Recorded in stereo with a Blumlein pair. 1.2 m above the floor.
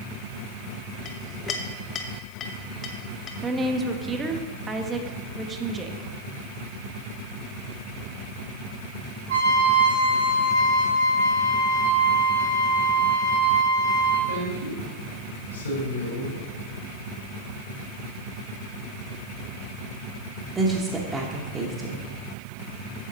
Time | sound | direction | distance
1.1 | a clink | 25° left | 0.8 m
3.4 | a woman speaking | 15° right | 0.9 m
9.3 | a trumpet | 70° right | 2.5 m
14.3 | a woman speaking | 70° left | 3 m
20.6 | a woman speaking | 15° right | 1.1 m